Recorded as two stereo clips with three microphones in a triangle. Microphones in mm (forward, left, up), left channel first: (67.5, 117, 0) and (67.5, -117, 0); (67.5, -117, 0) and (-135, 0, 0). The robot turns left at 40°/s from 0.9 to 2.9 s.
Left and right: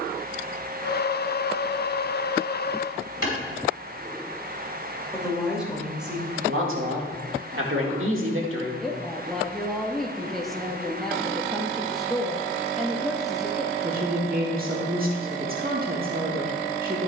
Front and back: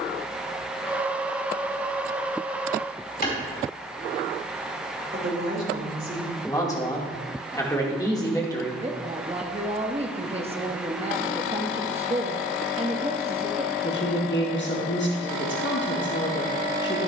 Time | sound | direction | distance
3.2 | a clap | 75° right | 3.5 m
5.1 | a woman speaking | 175° right | 3.5 m
6.5 | a man speaking | 105° right | 1.7 m
8.8 | a woman speaking | straight behind | 1.0 m
13.8 | a woman speaking | 50° right | 1.3 m